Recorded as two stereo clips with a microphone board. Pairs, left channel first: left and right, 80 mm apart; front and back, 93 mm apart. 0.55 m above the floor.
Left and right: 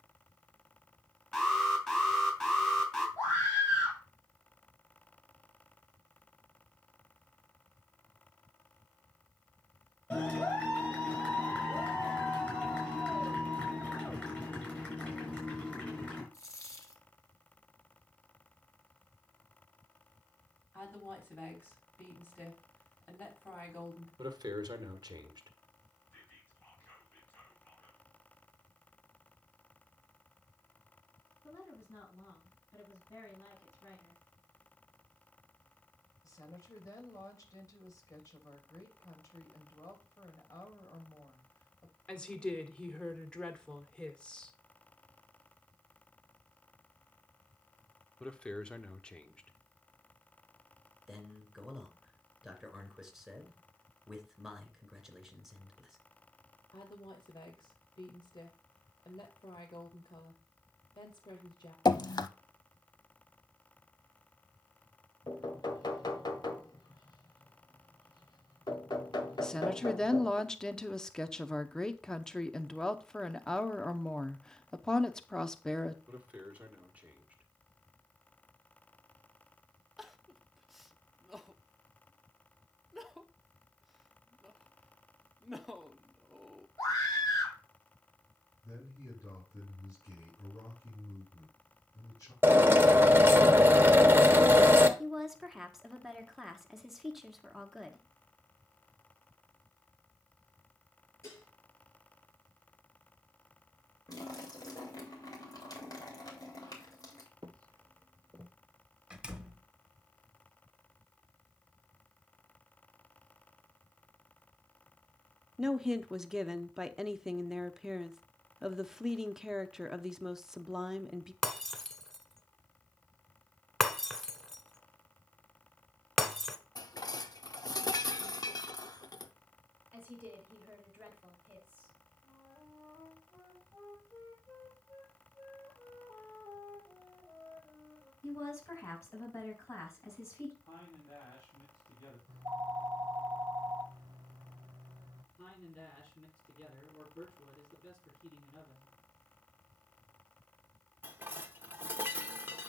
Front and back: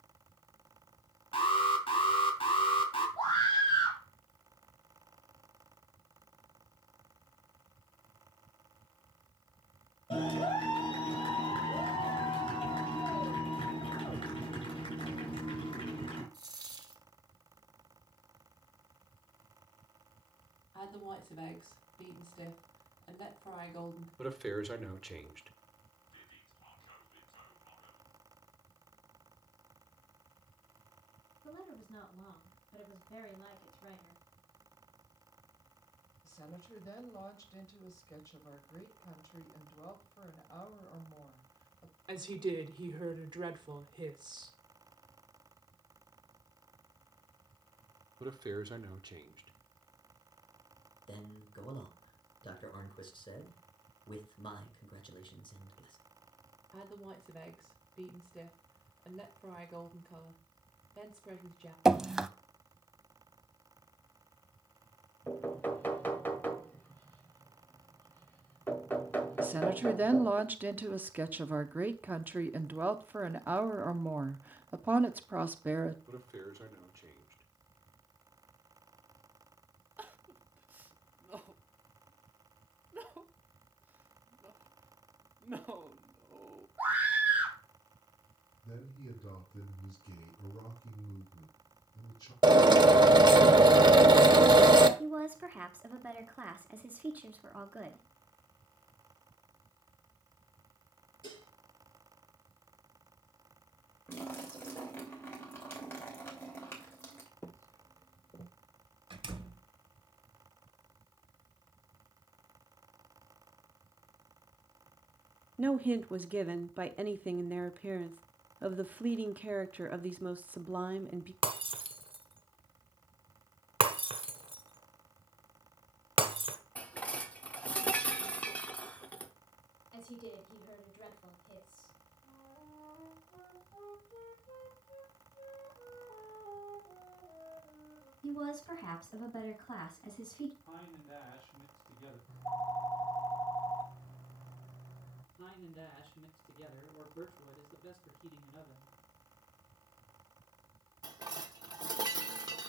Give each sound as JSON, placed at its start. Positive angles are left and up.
{"t": 1.3, "sound": "an alarm", "azimuth_deg": 10, "distance_m": 3.5}
{"t": 3.2, "sound": "a scream", "azimuth_deg": 35, "distance_m": 5.0}
{"t": 10.1, "sound": "a clap", "azimuth_deg": 20, "distance_m": 5.5}
{"t": 16.3, "sound": "a dropped coin", "azimuth_deg": 135, "distance_m": 1.6}
{"t": 20.7, "sound": "a woman speaking", "azimuth_deg": 25, "distance_m": 4.5}
{"t": 24.2, "sound": "a man speaking", "azimuth_deg": -90, "distance_m": 1.3}
{"t": 26.1, "sound": "whispering", "azimuth_deg": 25, "distance_m": 4.0}
{"t": 31.4, "sound": "a woman speaking", "azimuth_deg": 35, "distance_m": 5.0}
{"t": 36.2, "sound": "a woman speaking", "azimuth_deg": 50, "distance_m": 3.0}
{"t": 42.1, "sound": "a woman speaking", "azimuth_deg": 165, "distance_m": 1.6}
{"t": 48.2, "sound": "a man speaking", "azimuth_deg": 165, "distance_m": 0.9}
{"t": 51.1, "sound": "a man speaking", "azimuth_deg": -5, "distance_m": 3.0}
{"t": 56.7, "sound": "a woman speaking", "azimuth_deg": 85, "distance_m": 1.7}
{"t": 61.9, "sound": "dripping", "azimuth_deg": 95, "distance_m": 0.6}
{"t": 65.3, "sound": "knocking", "azimuth_deg": 70, "distance_m": 1.5}
{"t": 69.4, "sound": "a woman speaking", "azimuth_deg": 155, "distance_m": 0.7}
{"t": 76.1, "sound": "a man speaking", "azimuth_deg": -150, "distance_m": 1.5}
{"t": 80.0, "sound": "crying", "azimuth_deg": -170, "distance_m": 0.6}
{"t": 86.8, "sound": "a scream", "azimuth_deg": 115, "distance_m": 2.0}
{"t": 88.6, "sound": "a man speaking", "azimuth_deg": 40, "distance_m": 6.0}
{"t": 92.4, "sound": "a drill", "azimuth_deg": -150, "distance_m": 1.0}
{"t": 95.0, "sound": "a woman speaking", "azimuth_deg": -170, "distance_m": 1.3}
{"t": 101.2, "sound": "dishes clattering", "azimuth_deg": 35, "distance_m": 7.0}
{"t": 104.1, "sound": "a splash", "azimuth_deg": 60, "distance_m": 3.0}
{"t": 107.4, "sound": "footsteps", "azimuth_deg": -70, "distance_m": 1.1}
{"t": 109.1, "sound": "a door slam", "azimuth_deg": -165, "distance_m": 1.4}
{"t": 115.6, "sound": "a woman speaking", "azimuth_deg": -160, "distance_m": 0.6}
{"t": 121.4, "sound": "breaking glass", "azimuth_deg": 175, "distance_m": 1.4}
{"t": 126.8, "sound": "dishes clattering", "azimuth_deg": 70, "distance_m": 0.7}
{"t": 129.9, "sound": "a woman speaking", "azimuth_deg": -15, "distance_m": 1.9}
{"t": 132.2, "sound": "a flute", "azimuth_deg": 25, "distance_m": 6.0}
{"t": 138.2, "sound": "a woman speaking", "azimuth_deg": 40, "distance_m": 4.0}
{"t": 140.6, "sound": "a man speaking", "azimuth_deg": 50, "distance_m": 3.5}
{"t": 142.3, "sound": "a phone ringing", "azimuth_deg": -55, "distance_m": 1.2}
{"t": 145.3, "sound": "a man speaking", "azimuth_deg": 15, "distance_m": 7.0}
{"t": 151.0, "sound": "dishes clattering", "azimuth_deg": -145, "distance_m": 0.9}